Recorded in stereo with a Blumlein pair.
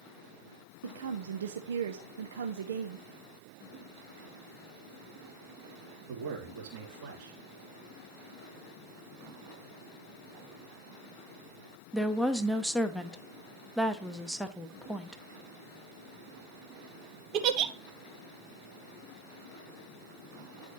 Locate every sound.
0.8 s a woman speaking: 60° right, 0.6 m
6.1 s a man speaking: 40° right, 2.5 m
11.9 s a woman speaking: straight ahead, 0.8 m
17.3 s a giggle: 40° right, 0.8 m